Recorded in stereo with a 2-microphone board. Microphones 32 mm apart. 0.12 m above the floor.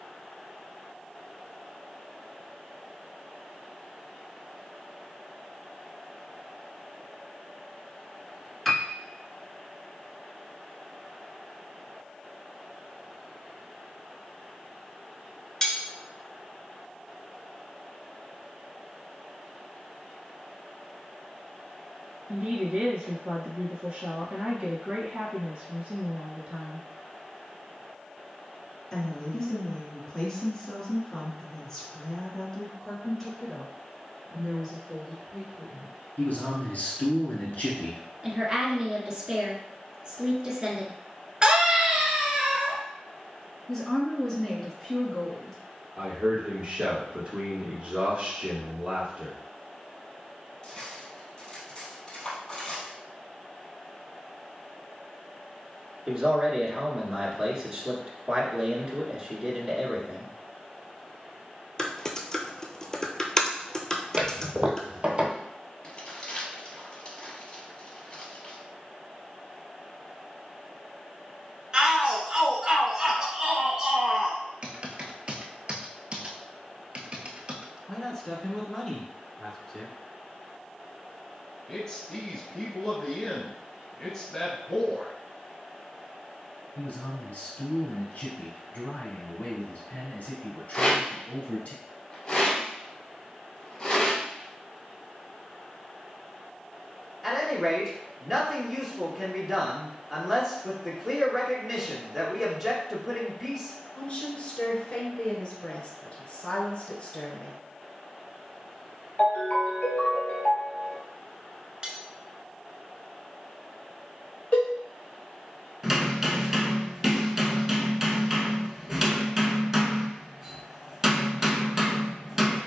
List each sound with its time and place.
8.7 s a piano: 10° left (ahead or behind), 1.1 m
15.6 s cutlery clinking: 15° left (ahead or behind), 0.9 m
22.3 s a woman speaking: 40° right (ahead or behind), 1.7 m
28.9 s a woman speaking: 20° left (ahead or behind), 1.7 m
32.8 s a woman speaking: 5° left (ahead or behind), 1.4 m
36.2 s a man speaking: 50° left (ahead or behind), 2 m
38.2 s a woman speaking: 25° right (ahead or behind), 1.5 m
41.4 s a scream: 30° right (ahead or behind), 1.6 m
43.7 s a woman speaking: 10° left (ahead or behind), 1.6 m
46.0 s a man speaking: 20° right (ahead or behind), 1.5 m
50.6 s cutlery clinking: 25° left (ahead or behind), 1.9 m
56.1 s a man speaking: 25° right (ahead or behind), 1.5 m
61.8 s typing on a keyboard: 20° left (ahead or behind), 0.7 m
64.2 s a toilet flushing: 45° right (ahead or behind), 1.2 m
65.8 s crumpling: 30° left (ahead or behind), 2.5 m
71.7 s a shout: 25° right (ahead or behind), 1.5 m
74.6 s typing on a keyboard: 35° right (ahead or behind), 0.8 m
77.9 s a man speaking: 15° left (ahead or behind), 1.1 m
81.7 s a man speaking: 15° left (ahead or behind), 1.4 m
86.8 s a man speaking: 55° left (ahead or behind), 2.5 m
90.7 s a rattle: 30° left (ahead or behind), 2 m
97.2 s a man speaking: 10° right (ahead or behind), 1.1 m
104.0 s a woman speaking: 40° left (ahead or behind), 1.3 m
109.2 s a ringtone: 55° left (ahead or behind), 1.6 m
111.8 s cutlery clinking: 25° right (ahead or behind), 0.8 m
114.5 s a cowbell: 40° left (ahead or behind), 2.0 m
115.8 s hammering: 10° right (ahead or behind), 0.8 m